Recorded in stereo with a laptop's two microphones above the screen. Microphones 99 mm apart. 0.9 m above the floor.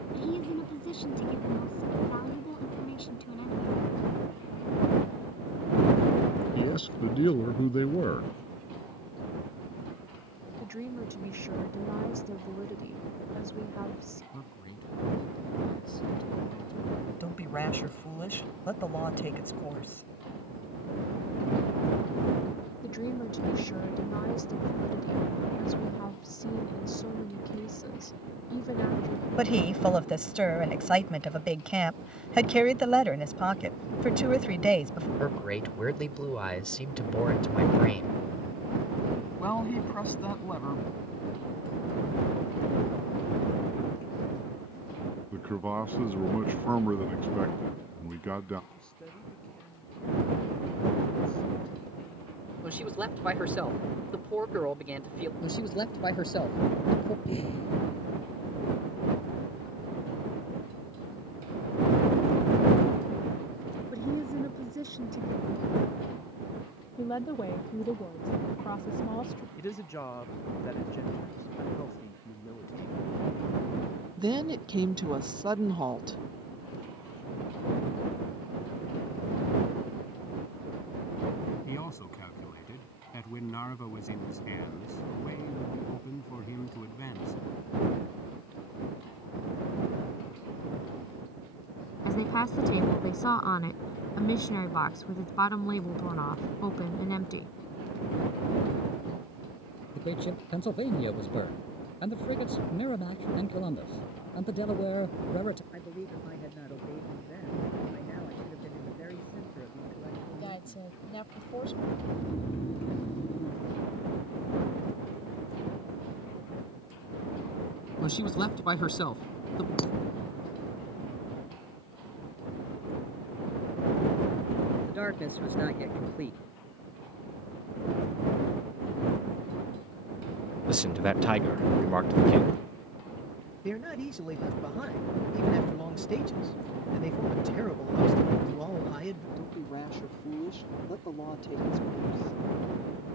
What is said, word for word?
He is in a position to give the most valuable information to an enemy. He asked the dealer who they were. The dreamer, to be sure, denies their validity, as we have seen. Don't be rash or foolish. Let the law take its course. The dreamer, to be sure, denies their validity, as we have seen in so many cases, even after... But he, full of the stir and excitement of a big camp, had carried the letter in his pocket for two or three days before... Her great, weirdly blue eyes seemed to bore into my brain. Well, he pressed that lever. The crevasses were much firmer than expected, and we got down. When she was left by herself, the poor girl began to feel... When she was left by herself, the poor... But he is in a position to get... He led the way through the woods, across a small street. It is a job that engenders a healthy humility. Then it came to a sudden halt. He also calculated that when Narva was in his hands, a way would be open for him to advance. As they passed the table, they saw on it a missionary box with its bottom label torn off, open and empty. The great ship Pennsylvania was burned, and the frigates Merrimack and Columbus, and the Delaware Raritan. I believe if I had not obeyed him then, by now I should have been in the very center of the intellectual... The guide said, now for the force... When she was left by herself, the... The darkness was not yet complete. Listen to that tiger, remarked the king. They are not easily left behind, even after long stages, and they form a terrible obstacle to all high advantage. Don't be rash or foolish. Let the law take its course.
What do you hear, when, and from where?
0.1 s a woman speaking: 60° left (ahead or behind)
6.5 s a man speaking: 60° left (ahead or behind)
10.6 s a woman speaking: 30° right (ahead or behind)
14.3 s a man speaking: 50° left (ahead or behind)
17.2 s a woman speaking: 20° left (ahead or behind)
22.8 s a woman speaking: 40° left (ahead or behind)
29.4 s a woman speaking: 10° right (ahead or behind)
35.2 s a man speaking: 10° left (ahead or behind)
39.4 s a woman speaking: 15° left (ahead or behind)
45.3 s a man speaking: 20° right (ahead or behind)
48.7 s a woman speaking: 10° left (ahead or behind)
52.6 s a man speaking: 15° right (ahead or behind)
55.4 s a man speaking: 45° left (ahead or behind)
57.2 s an explosion: 80° left
63.9 s a woman speaking: 35° right (ahead or behind)
67.0 s a woman speaking: 45° left (ahead or behind)
69.5 s a woman speaking: 30° left (ahead or behind)
74.2 s a woman speaking: 50° right (ahead or behind)
81.7 s a man speaking: 30° left (ahead or behind)
92.0 s a woman speaking: 40° left (ahead or behind)
100.0 s a man speaking: 70° left (ahead or behind)
105.7 s a man speaking: 20° left (ahead or behind)
110.3 s a woman speaking: 65° left (ahead or behind)
111.9 s snoring: 75° left (ahead or behind)
118.0 s a man speaking: 50° left (ahead or behind)
119.8 s breaking glass: 70° left (ahead or behind)
124.9 s a man speaking: 15° right (ahead or behind)
130.7 s a man speaking: 10° right (ahead or behind)
133.6 s a man speaking: 5° right (ahead or behind)
139.4 s a woman speaking: 75° left (ahead or behind)